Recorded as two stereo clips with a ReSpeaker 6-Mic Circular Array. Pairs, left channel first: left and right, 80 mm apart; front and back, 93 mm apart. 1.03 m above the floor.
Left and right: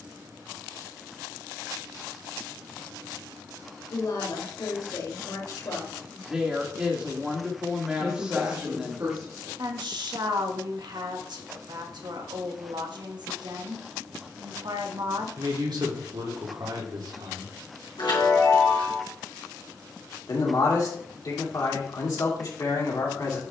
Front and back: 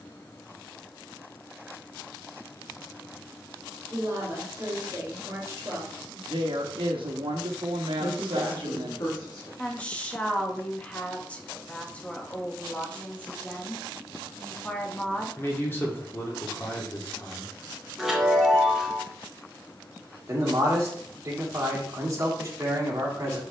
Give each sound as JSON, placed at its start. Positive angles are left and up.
{"t": 3.9, "sound": "a woman speaking", "azimuth_deg": 120, "distance_m": 4.5}
{"t": 6.3, "sound": "a woman speaking", "azimuth_deg": -170, "distance_m": 1.1}
{"t": 8.0, "sound": "a woman speaking", "azimuth_deg": -40, "distance_m": 2.0}
{"t": 9.6, "sound": "a woman speaking", "azimuth_deg": -75, "distance_m": 1.5}
{"t": 15.4, "sound": "a man speaking", "azimuth_deg": -65, "distance_m": 2.5}
{"t": 18.0, "sound": "a chime", "azimuth_deg": 90, "distance_m": 3.5}
{"t": 20.3, "sound": "a man speaking", "azimuth_deg": 125, "distance_m": 2.5}